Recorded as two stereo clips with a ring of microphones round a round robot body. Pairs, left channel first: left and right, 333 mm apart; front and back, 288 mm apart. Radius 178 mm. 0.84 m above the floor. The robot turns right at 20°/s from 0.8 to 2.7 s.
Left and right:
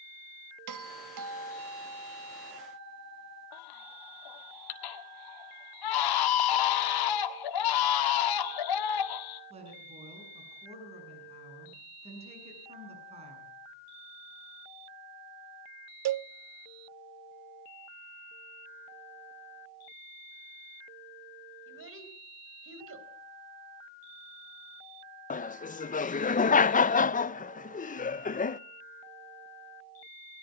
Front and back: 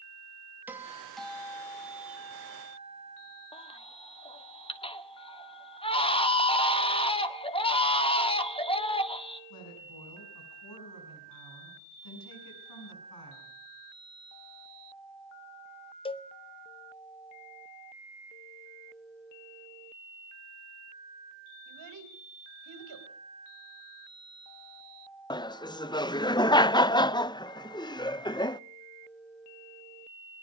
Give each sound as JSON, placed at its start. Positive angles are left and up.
{"t": 0.7, "sound": "a doorbell", "azimuth_deg": -95, "distance_m": 1.9}
{"t": 3.5, "sound": "a baby crying", "azimuth_deg": 70, "distance_m": 1.7}
{"t": 9.5, "sound": "a woman speaking", "azimuth_deg": -15, "distance_m": 8.5}
{"t": 16.1, "sound": "a cowbell", "azimuth_deg": -70, "distance_m": 0.5}
{"t": 21.7, "sound": "a child speaking", "azimuth_deg": -145, "distance_m": 4.0}
{"t": 25.3, "sound": "laughter", "azimuth_deg": 60, "distance_m": 0.5}